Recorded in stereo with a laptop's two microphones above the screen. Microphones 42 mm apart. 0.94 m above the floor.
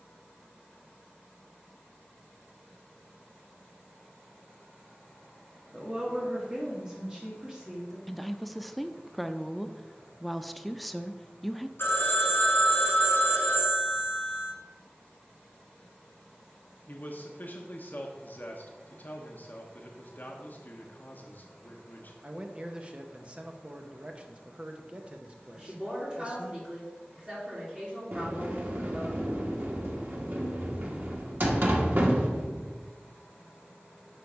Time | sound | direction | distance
5.7 | a woman speaking | 15° right (ahead or behind) | 1.3 m
8.1 | a woman speaking | centre (ahead or behind) | 0.6 m
11.8 | a phone ringing | 65° left (ahead or behind) | 2 m
16.9 | a man speaking | 45° left (ahead or behind) | 0.9 m
22.2 | a man speaking | 25° right (ahead or behind) | 0.6 m
25.5 | a woman speaking | 20° right (ahead or behind) | 2 m
28.1 | a sliding door | 55° right (ahead or behind) | 1.3 m